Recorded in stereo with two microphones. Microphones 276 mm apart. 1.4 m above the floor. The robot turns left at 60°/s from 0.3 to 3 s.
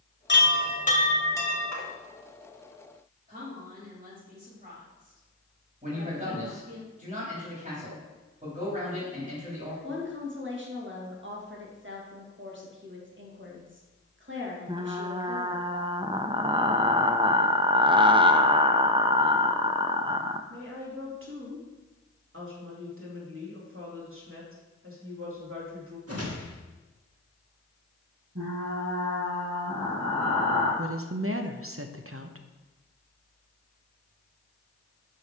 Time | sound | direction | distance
0.3 | a chime | 80° left | 1.4 m
1.7 | a splash | 70° right (ahead or behind) | 2.5 m
3.3 | a woman speaking | 25° right (ahead or behind) | 3 m
5.8 | a man speaking | 25° right (ahead or behind) | 3.5 m
9.8 | a woman speaking | 45° right (ahead or behind) | 2 m
14.7 | frying | 20° right (ahead or behind) | 0.6 m
20.5 | a woman speaking | 50° right (ahead or behind) | 2.5 m
26.1 | a whoosh | 60° right (ahead or behind) | 1.8 m
28.4 | frying | 60° right (ahead or behind) | 5 m
30.8 | a woman speaking | 50° right (ahead or behind) | 0.9 m